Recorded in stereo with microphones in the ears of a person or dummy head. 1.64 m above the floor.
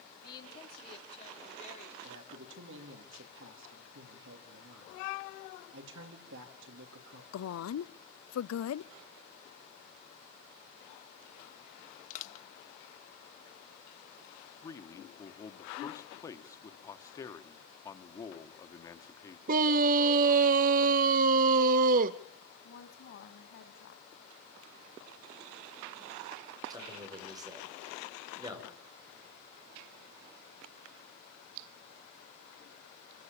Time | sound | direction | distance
0.1 | a woman speaking | 20° left (ahead or behind) | 3 m
2.0 | a man speaking | 75° right (ahead or behind) | 4 m
7.3 | a woman speaking | 90° left | 0.7 m
12.1 | crushing | 40° left (ahead or behind) | 1.3 m
14.6 | a man speaking | 20° left (ahead or behind) | 1.3 m
19.5 | a scream | 50° right (ahead or behind) | 0.6 m
22.6 | a woman speaking | 60° left (ahead or behind) | 2.5 m
26.7 | a man speaking | 25° right (ahead or behind) | 7 m